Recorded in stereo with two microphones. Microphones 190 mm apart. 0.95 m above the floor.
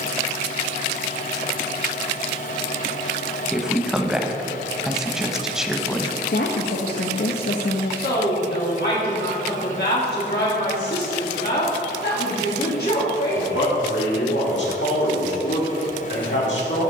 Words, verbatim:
If we come back, I suggested cheerfully. Dad was like this, wasn't he? So, your wife did not come to Bath to drive my sisters out? That would be a good job, right? But really want to follow the wood and have strong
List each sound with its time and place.
3.5 s a woman speaking: 5° right (ahead or behind), 0.7 m
6.3 s a woman speaking: 60° left (ahead or behind), 0.6 m
8.0 s a woman speaking: 60° left (ahead or behind), 2.5 m
13.3 s a man speaking: 75° left (ahead or behind), 1.9 m